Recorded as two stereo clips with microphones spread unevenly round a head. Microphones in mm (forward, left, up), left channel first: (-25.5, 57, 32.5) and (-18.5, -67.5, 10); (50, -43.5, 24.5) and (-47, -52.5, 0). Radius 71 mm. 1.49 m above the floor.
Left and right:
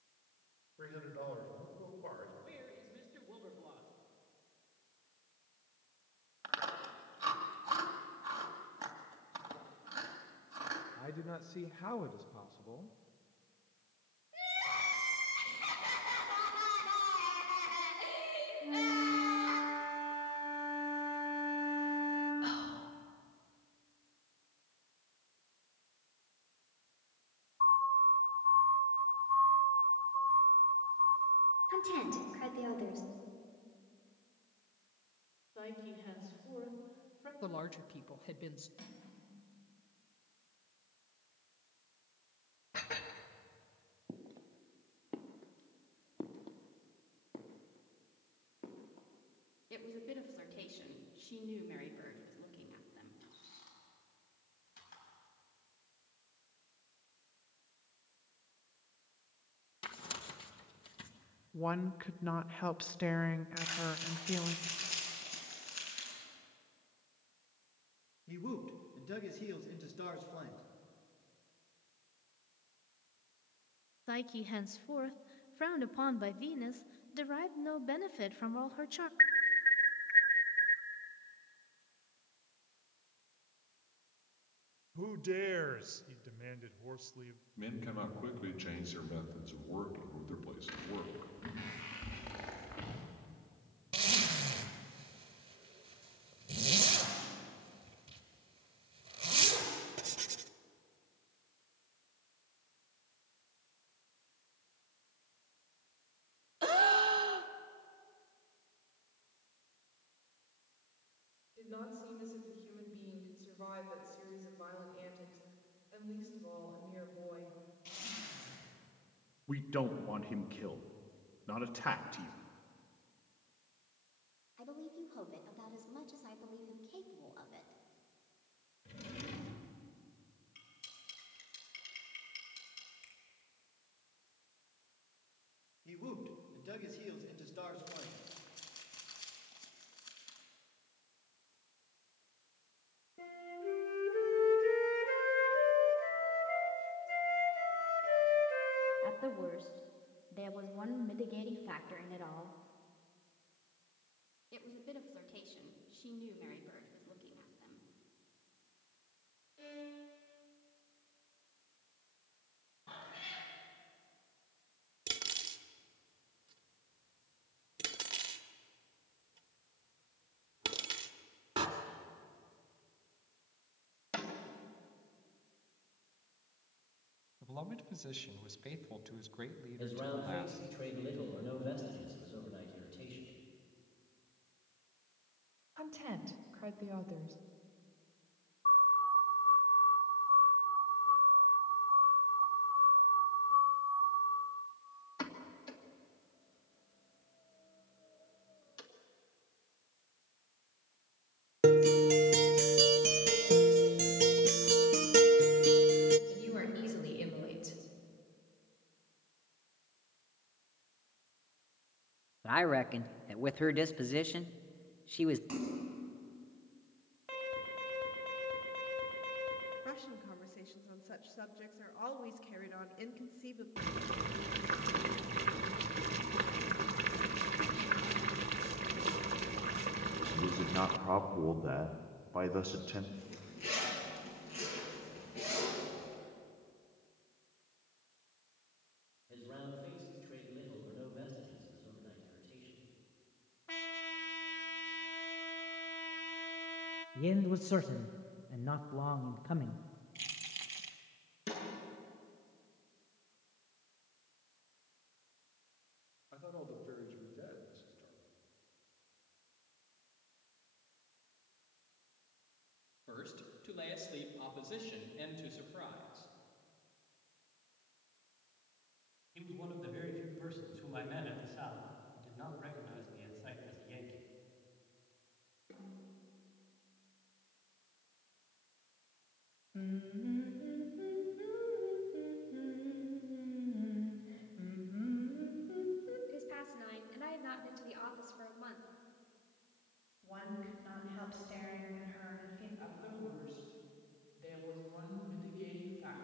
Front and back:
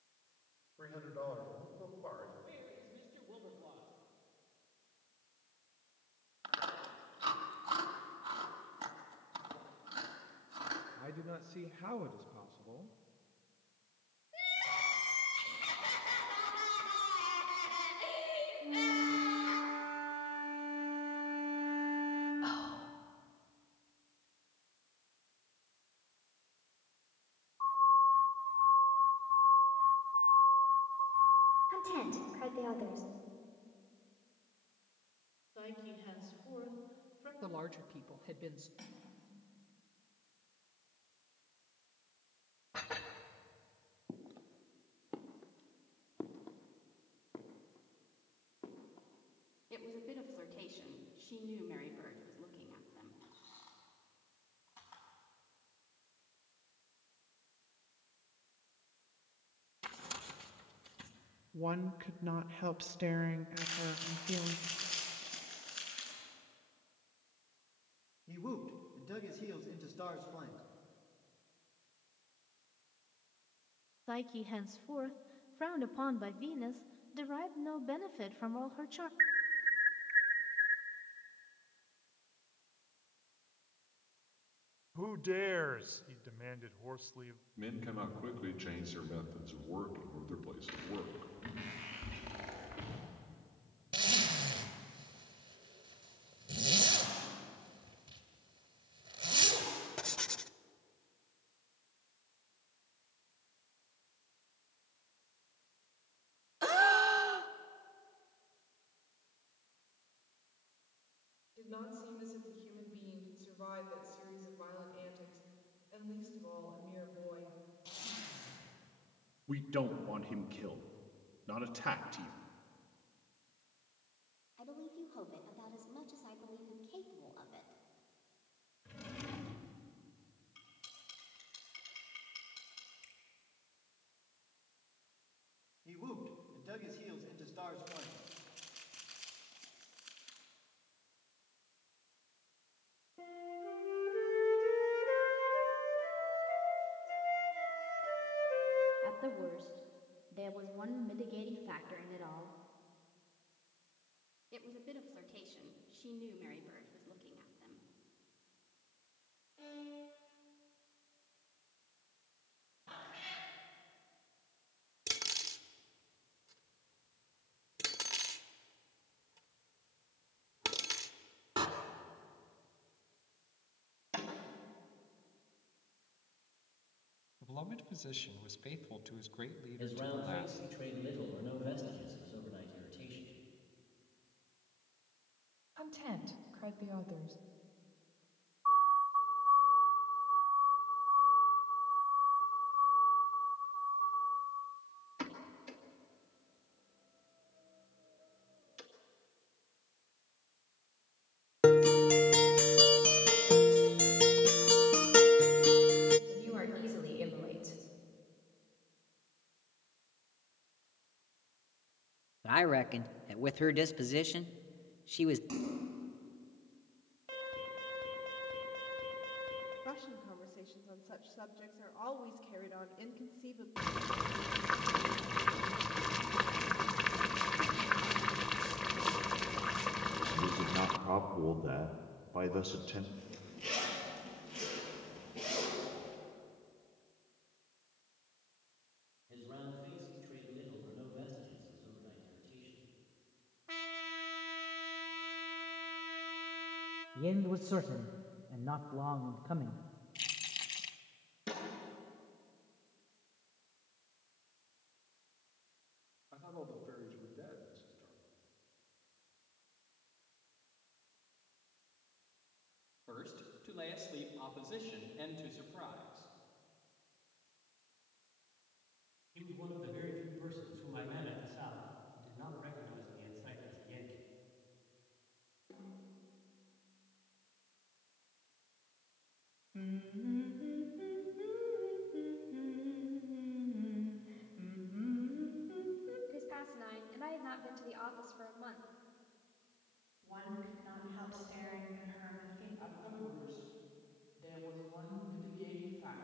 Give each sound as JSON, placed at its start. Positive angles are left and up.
{"t": 0.8, "sound": "a man speaking", "azimuth_deg": 80, "distance_m": 4.5}
{"t": 2.4, "sound": "a woman speaking", "azimuth_deg": -170, "distance_m": 3.0}
{"t": 6.4, "sound": "chewing", "azimuth_deg": -155, "distance_m": 2.5}
{"t": 11.0, "sound": "a man speaking", "azimuth_deg": 145, "distance_m": 0.7}
{"t": 14.3, "sound": "crying", "azimuth_deg": 45, "distance_m": 4.0}
{"t": 18.6, "sound": "a flute", "azimuth_deg": -150, "distance_m": 5.0}
{"t": 22.4, "sound": "whispering", "azimuth_deg": 70, "distance_m": 2.5}
{"t": 27.6, "sound": "a siren", "azimuth_deg": 70, "distance_m": 7.5}
{"t": 31.7, "sound": "a woman speaking", "azimuth_deg": 105, "distance_m": 4.0}
{"t": 35.5, "sound": "a woman speaking", "azimuth_deg": 40, "distance_m": 5.0}
{"t": 37.4, "sound": "a woman speaking", "azimuth_deg": 140, "distance_m": 0.9}
{"t": 38.8, "sound": "cutlery clinking", "azimuth_deg": 140, "distance_m": 4.0}
{"t": 42.7, "sound": "dishes clattering", "azimuth_deg": 90, "distance_m": 1.5}
{"t": 44.1, "sound": "footsteps", "azimuth_deg": -135, "distance_m": 1.7}
{"t": 49.7, "sound": "a woman speaking", "azimuth_deg": 85, "distance_m": 3.5}
{"t": 53.2, "sound": "a squeak", "azimuth_deg": 105, "distance_m": 5.5}
{"t": 59.8, "sound": "tearing paper", "azimuth_deg": 145, "distance_m": 1.8}
{"t": 61.5, "sound": "a woman speaking", "azimuth_deg": 165, "distance_m": 0.6}
{"t": 63.6, "sound": "crumpling", "azimuth_deg": 125, "distance_m": 7.5}
{"t": 68.3, "sound": "a man speaking", "azimuth_deg": 80, "distance_m": 1.8}
{"t": 74.1, "sound": "a woman speaking", "azimuth_deg": 95, "distance_m": 0.6}
{"t": 79.2, "sound": "an alarm", "azimuth_deg": 165, "distance_m": 1.8}
{"t": 85.0, "sound": "a man speaking", "azimuth_deg": -100, "distance_m": 0.6}
{"t": 87.6, "sound": "a man speaking", "azimuth_deg": 135, "distance_m": 2.5}
{"t": 90.7, "sound": "footsteps", "azimuth_deg": 150, "distance_m": 7.0}
{"t": 93.9, "sound": "a zipper", "azimuth_deg": -140, "distance_m": 2.5}
{"t": 100.0, "sound": "writing", "azimuth_deg": -85, "distance_m": 0.5}
{"t": 106.6, "sound": "a gasp", "azimuth_deg": -125, "distance_m": 0.8}
{"t": 111.6, "sound": "a woman speaking", "azimuth_deg": 45, "distance_m": 6.0}
{"t": 117.8, "sound": "a zipper", "azimuth_deg": 70, "distance_m": 7.0}
{"t": 119.5, "sound": "a man speaking", "azimuth_deg": 165, "distance_m": 1.2}
{"t": 124.6, "sound": "a woman speaking", "azimuth_deg": 55, "distance_m": 3.0}
{"t": 128.8, "sound": "a drawer", "azimuth_deg": 80, "distance_m": 1.7}
{"t": 130.6, "sound": "cutlery clinking", "azimuth_deg": 90, "distance_m": 7.5}
{"t": 133.0, "sound": "a finger snap", "azimuth_deg": 40, "distance_m": 6.0}
{"t": 135.8, "sound": "a man speaking", "azimuth_deg": 115, "distance_m": 3.5}
{"t": 137.9, "sound": "crumpling", "azimuth_deg": 145, "distance_m": 4.5}
{"t": 143.2, "sound": "a flute", "azimuth_deg": 85, "distance_m": 4.5}
{"t": 149.0, "sound": "a woman speaking", "azimuth_deg": 170, "distance_m": 1.4}
{"t": 154.5, "sound": "a woman speaking", "azimuth_deg": 140, "distance_m": 3.0}
{"t": 159.6, "sound": "a violin", "azimuth_deg": 90, "distance_m": 4.5}
{"t": 162.9, "sound": "a cat meowing", "azimuth_deg": 135, "distance_m": 6.5}
{"t": 165.1, "sound": "cutlery clinking", "azimuth_deg": -125, "distance_m": 0.8}
{"t": 171.6, "sound": "a door slam", "azimuth_deg": -145, "distance_m": 2.0}
{"t": 174.1, "sound": "a snare drum", "azimuth_deg": 170, "distance_m": 4.0}
{"t": 177.4, "sound": "a man speaking", "azimuth_deg": 0, "distance_m": 1.2}
{"t": 179.8, "sound": "a man speaking", "azimuth_deg": 35, "distance_m": 3.5}
{"t": 185.8, "sound": "a woman speaking", "azimuth_deg": -155, "distance_m": 2.0}
{"t": 188.7, "sound": "a siren", "azimuth_deg": 115, "distance_m": 7.5}
{"t": 195.2, "sound": "a pop", "azimuth_deg": 145, "distance_m": 2.0}
{"t": 201.6, "sound": "a guitar", "azimuth_deg": -55, "distance_m": 0.5}
{"t": 206.3, "sound": "a woman speaking", "azimuth_deg": 110, "distance_m": 5.0}
{"t": 212.4, "sound": "a man speaking", "azimuth_deg": 10, "distance_m": 0.6}
{"t": 215.5, "sound": "a splash", "azimuth_deg": -170, "distance_m": 7.5}
{"t": 217.3, "sound": "an alarm", "azimuth_deg": -165, "distance_m": 6.0}
{"t": 219.8, "sound": "a woman speaking", "azimuth_deg": 65, "distance_m": 1.3}
{"t": 223.8, "sound": "boiling", "azimuth_deg": -60, "distance_m": 0.7}
{"t": 230.3, "sound": "a man speaking", "azimuth_deg": -160, "distance_m": 1.1}
{"t": 233.1, "sound": "a zipper", "azimuth_deg": 125, "distance_m": 7.0}
{"t": 239.3, "sound": "a man speaking", "azimuth_deg": 165, "distance_m": 6.0}
{"t": 243.7, "sound": "a trumpet", "azimuth_deg": 115, "distance_m": 1.1}
{"t": 247.2, "sound": "a man speaking", "azimuth_deg": 120, "distance_m": 0.8}
{"t": 250.2, "sound": "keys jangling", "azimuth_deg": -10, "distance_m": 1.0}
{"t": 251.5, "sound": "a snare drum", "azimuth_deg": 130, "distance_m": 9.5}
{"t": 256.3, "sound": "a man speaking", "azimuth_deg": 120, "distance_m": 3.5}
{"t": 263.1, "sound": "a man speaking", "azimuth_deg": 95, "distance_m": 3.0}
{"t": 269.4, "sound": "a man speaking", "azimuth_deg": 175, "distance_m": 8.5}
{"t": 275.7, "sound": "a snare drum", "azimuth_deg": 80, "distance_m": 10.0}
{"t": 279.7, "sound": "singing", "azimuth_deg": 135, "distance_m": 3.0}
{"t": 286.3, "sound": "a woman speaking", "azimuth_deg": 120, "distance_m": 3.5}
{"t": 290.2, "sound": "a woman speaking", "azimuth_deg": 170, "distance_m": 7.0}
{"t": 292.8, "sound": "a woman speaking", "azimuth_deg": 75, "distance_m": 9.5}